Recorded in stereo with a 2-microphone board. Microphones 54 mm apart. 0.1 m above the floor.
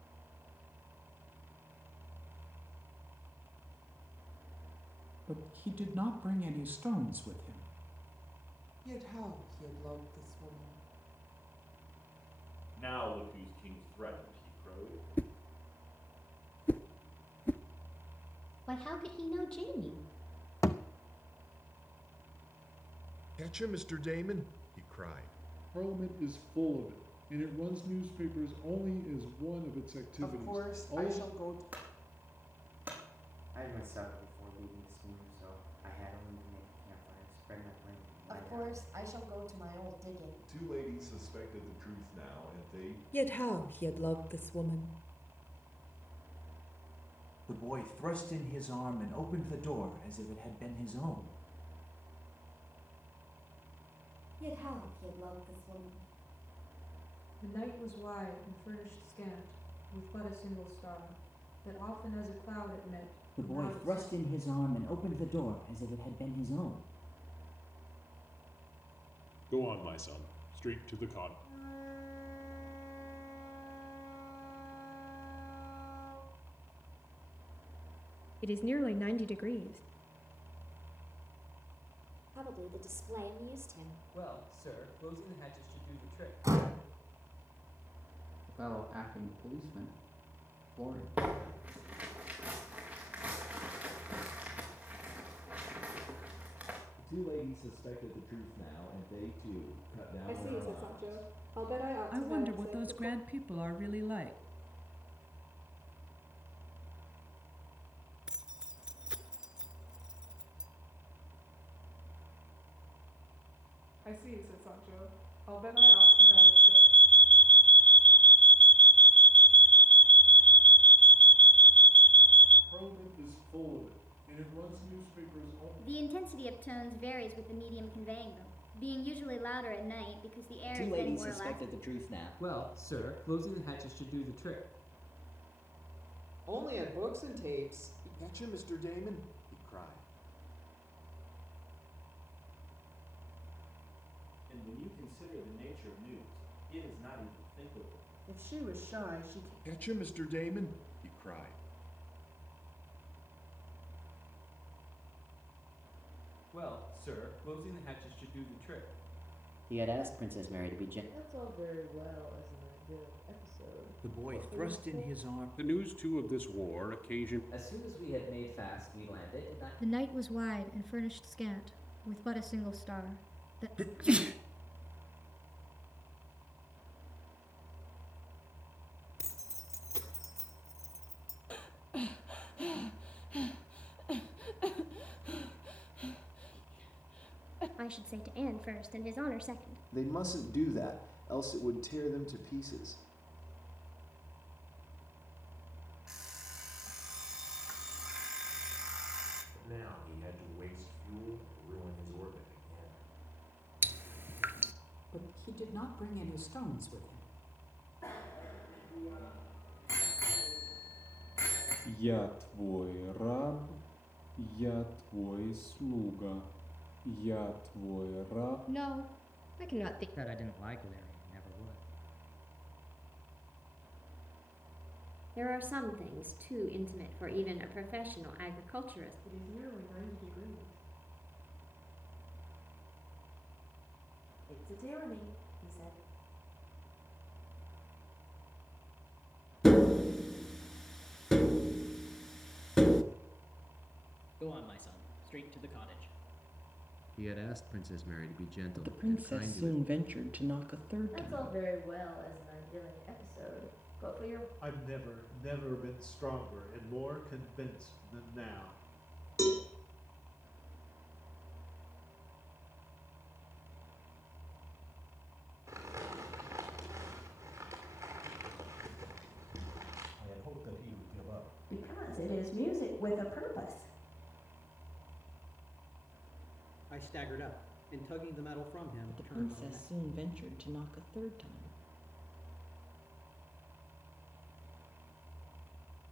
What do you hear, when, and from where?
5.3 s a woman speaking: 30° right (ahead or behind), 3 m
8.8 s a woman speaking: centre (ahead or behind), 5 m
12.8 s a man speaking: 35° left (ahead or behind), 9 m
15.2 s a whoosh: 35° left (ahead or behind), 0.5 m
18.7 s a woman speaking: 15° left (ahead or behind), 4 m
20.6 s a thud: 70° left (ahead or behind), 0.8 m
23.4 s a man speaking: 10° right (ahead or behind), 1.1 m
25.7 s a man speaking: 20° right (ahead or behind), 1.8 m
30.2 s a woman speaking: 65° left (ahead or behind), 4.5 m
31.7 s a clunk: 30° right (ahead or behind), 5.5 m
33.5 s a man speaking: 40° right (ahead or behind), 6 m
38.3 s a woman speaking: 60° right (ahead or behind), 4.5 m
40.4 s a man speaking: 5° right (ahead or behind), 6.5 m
43.1 s a woman speaking: 40° left (ahead or behind), 1.5 m
47.5 s a man speaking: 20° left (ahead or behind), 5 m
54.4 s a woman speaking: 35° right (ahead or behind), 7.5 m
57.4 s a woman speaking: 55° left (ahead or behind), 7 m
63.4 s a man speaking: 55° left (ahead or behind), 2 m
69.5 s a man speaking: 55° left (ahead or behind), 2 m
71.4 s a flute: 75° left (ahead or behind), 4.5 m
78.4 s a woman speaking: 35° left (ahead or behind), 1.7 m
82.3 s a woman speaking: 50° right (ahead or behind), 3 m
84.1 s a man speaking: 75° left (ahead or behind), 4.5 m
86.4 s a door slam: 70° right (ahead or behind), 2.5 m
88.5 s a man speaking: 20° right (ahead or behind), 4.5 m
91.2 s tearing paper: 25° right (ahead or behind), 4.5 m
97.0 s a man speaking: 60° left (ahead or behind), 4 m
100.3 s a woman speaking: 50° right (ahead or behind), 2.5 m
102.1 s a woman speaking: 30° right (ahead or behind), 1.5 m
108.3 s keys jangling: 15° right (ahead or behind), 0.8 m
114.0 s a woman speaking: 20° right (ahead or behind), 6.5 m
115.8 s an alarm: 20° left (ahead or behind), 0.9 m
122.7 s a man speaking: 30° right (ahead or behind), 9 m
125.8 s a woman speaking: 30° left (ahead or behind), 1.6 m
130.7 s a man speaking: 50° left (ahead or behind), 3 m
132.4 s a man speaking: 60° left (ahead or behind), 3.5 m
136.5 s a woman speaking: 50° right (ahead or behind), 4 m
138.2 s a man speaking: 65° left (ahead or behind), 2.5 m
144.5 s a man speaking: centre (ahead or behind), 10 m
148.3 s a woman speaking: 40° right (ahead or behind), 4 m
149.7 s a man speaking: 30° left (ahead or behind), 2 m
156.5 s a man speaking: 35° left (ahead or behind), 5.5 m
159.7 s a man speaking: 40° right (ahead or behind), 2.5 m
161.1 s a woman speaking: 70° right (ahead or behind), 5 m
164.0 s a man speaking: 25° right (ahead or behind), 1.6 m
165.6 s a man speaking: 30° left (ahead or behind), 1.5 m
167.5 s a man speaking: 60° left (ahead or behind), 5.5 m
169.8 s a woman speaking: centre (ahead or behind), 1.3 m
173.8 s a sneeze: 20° right (ahead or behind), 1.1 m
179.2 s keys jangling: 55° left (ahead or behind), 1.8 m
181.5 s breathing: 20° left (ahead or behind), 1.0 m
187.8 s a woman speaking: 15° right (ahead or behind), 1.8 m
189.9 s a man speaking: 70° left (ahead or behind), 3 m
196.1 s an alarm clock: 10° right (ahead or behind), 2.5 m
199.5 s a man speaking: 50° right (ahead or behind), 8.5 m
203.8 s dripping: 45° right (ahead or behind), 0.6 m
205.1 s a woman speaking: 65° left (ahead or behind), 3.5 m
208.0 s a bicycle bell: 75° left (ahead or behind), 6 m
211.8 s a man speaking: 50° left (ahead or behind), 2.5 m
218.7 s a woman speaking: 15° left (ahead or behind), 2 m
220.2 s a man speaking: 20° left (ahead or behind), 1.5 m
225.4 s a woman speaking: 35° right (ahead or behind), 2 m
229.2 s a woman speaking: 5° right (ahead or behind), 5 m
234.5 s a woman speaking: 40° left (ahead or behind), 5.5 m
239.6 s tapping: 5° left (ahead or behind), 1.1 m
244.4 s a man speaking: 25° left (ahead or behind), 2 m
247.2 s a man speaking: centre (ahead or behind), 1.5 m
248.8 s a woman speaking: 25° right (ahead or behind), 2 m
251.1 s a woman speaking: 20° left (ahead or behind), 7.5 m
254.6 s a man speaking: 20° left (ahead or behind), 4 m
259.4 s a cowbell: 65° left (ahead or behind), 3 m
265.7 s crumpling: 60° right (ahead or behind), 3.5 m
270.2 s a man speaking: 65° right (ahead or behind), 4.5 m
271.7 s a woman speaking: 70° left (ahead or behind), 5 m
276.9 s a man speaking: 45° left (ahead or behind), 2.5 m
279.1 s a woman speaking: 15° right (ahead or behind), 2.5 m